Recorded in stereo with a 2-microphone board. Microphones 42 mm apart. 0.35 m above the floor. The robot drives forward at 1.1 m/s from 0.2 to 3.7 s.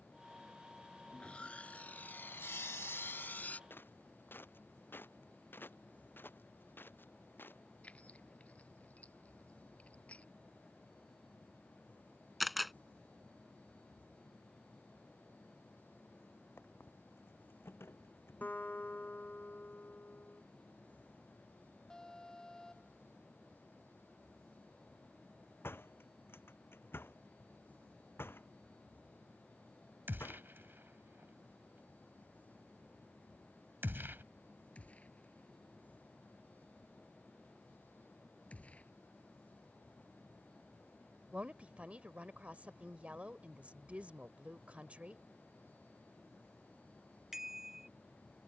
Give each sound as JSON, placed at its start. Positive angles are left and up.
{"t": 1.1, "sound": "sawing", "side_deg": 25}
{"t": 3.7, "sound": "footsteps", "side_deg": 55}
{"t": 7.8, "sound": "keys jangling", "side_deg": 35}
{"t": 12.4, "sound": "a camera shutter", "side_deg": 0}
{"t": 16.6, "sound": "a squeak", "side_deg": 70}
{"t": 18.4, "sound": "a guitar", "side_deg": 40}
{"t": 21.9, "sound": "an alarm", "side_deg": 15}
{"t": 25.6, "sound": "a door slam", "side_deg": 60}
{"t": 30.1, "sound": "a gunshot", "side_deg": -60}
{"t": 34.8, "sound": "a gunshot", "side_deg": 35}
{"t": 41.3, "sound": "a woman speaking", "side_deg": -30}
{"t": 47.3, "sound": "a bicycle bell", "side_deg": -5}